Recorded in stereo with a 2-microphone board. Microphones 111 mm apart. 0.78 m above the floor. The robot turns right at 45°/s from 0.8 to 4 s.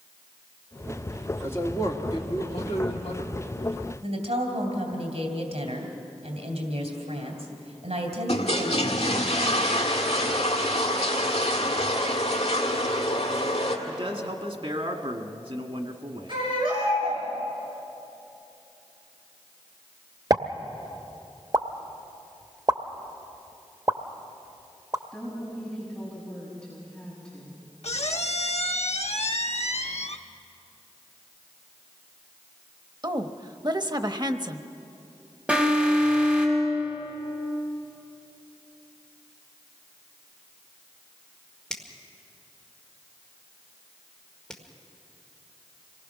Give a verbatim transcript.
As I worked, it grew hotter and hotter. Then the telephone company gave me a dinner, and the engineers of France, and I attended the It does help us bear our burdens in a wonderful way. Don't believe he told a word until he had to. Oh, let us have a hansom.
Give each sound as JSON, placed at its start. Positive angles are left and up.
{"t": 1.4, "sound": "a man speaking", "azimuth_deg": 25, "distance_m": 2.0}
{"t": 4.0, "sound": "a woman speaking", "side_deg": -80, "distance_m": 3.0}
{"t": 8.3, "sound": "a toilet flushing", "side_deg": 65, "distance_m": 1.8}
{"t": 13.9, "sound": "a man speaking", "side_deg": -55, "distance_m": 1.7}
{"t": 16.3, "sound": "a baby crying", "side_deg": -50, "distance_m": 6.5}
{"t": 20.3, "sound": "a pop", "side_deg": -35, "distance_m": 0.6}
{"t": 25.1, "sound": "a woman speaking", "side_deg": 5, "distance_m": 5.5}
{"t": 27.8, "sound": "a squeak", "side_deg": 70, "distance_m": 0.9}
{"t": 33.0, "sound": "a woman speaking", "side_deg": -40, "distance_m": 0.9}
{"t": 35.5, "sound": "an alarm", "side_deg": -10, "distance_m": 3.0}
{"t": 41.7, "sound": "a finger snap", "side_deg": 5, "distance_m": 1.7}